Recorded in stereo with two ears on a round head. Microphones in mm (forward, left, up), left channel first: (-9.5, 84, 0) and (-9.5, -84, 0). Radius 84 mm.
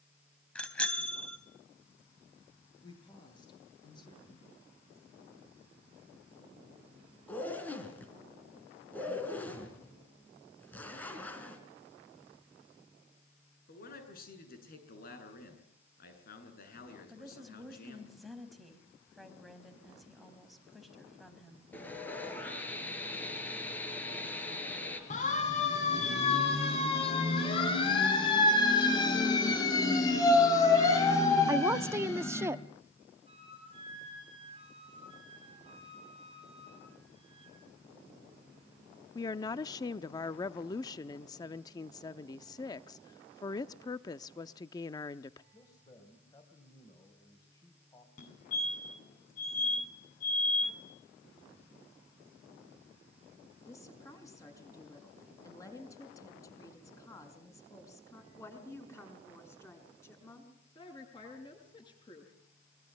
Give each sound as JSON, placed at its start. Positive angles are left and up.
{"t": 0.6, "sound": "a bicycle bell", "side_deg": 5, "distance_m": 3.0}
{"t": 2.8, "sound": "a woman speaking", "side_deg": 25, "distance_m": 8.5}
{"t": 7.3, "sound": "a zipper", "side_deg": 10, "distance_m": 4.0}
{"t": 13.7, "sound": "a man speaking", "side_deg": 55, "distance_m": 7.5}
{"t": 17.1, "sound": "a woman speaking", "side_deg": 0, "distance_m": 4.5}
{"t": 21.7, "sound": "sawing", "side_deg": 10, "distance_m": 4.5}
{"t": 25.1, "sound": "a siren", "side_deg": 40, "distance_m": 6.0}
{"t": 31.5, "sound": "a woman speaking", "side_deg": -15, "distance_m": 1.0}
{"t": 33.3, "sound": "a flute", "side_deg": -30, "distance_m": 8.5}
{"t": 39.1, "sound": "a woman speaking", "side_deg": 20, "distance_m": 0.7}
{"t": 45.5, "sound": "a man speaking", "side_deg": 20, "distance_m": 4.0}
{"t": 48.2, "sound": "a fire alarm", "side_deg": 45, "distance_m": 8.5}
{"t": 53.7, "sound": "a woman speaking", "side_deg": 15, "distance_m": 5.5}
{"t": 58.4, "sound": "a woman speaking", "side_deg": 15, "distance_m": 6.0}
{"t": 60.8, "sound": "a woman speaking", "side_deg": 25, "distance_m": 8.5}